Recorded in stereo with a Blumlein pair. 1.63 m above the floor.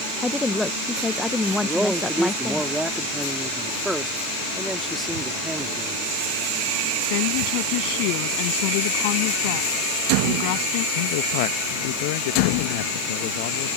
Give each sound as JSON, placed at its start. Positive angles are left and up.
{"t": 0.2, "sound": "a woman speaking", "azimuth_deg": 10}
{"t": 1.6, "sound": "a man speaking", "azimuth_deg": 0}
{"t": 7.1, "sound": "a woman speaking", "azimuth_deg": 45}
{"t": 10.9, "sound": "a man speaking", "azimuth_deg": 50}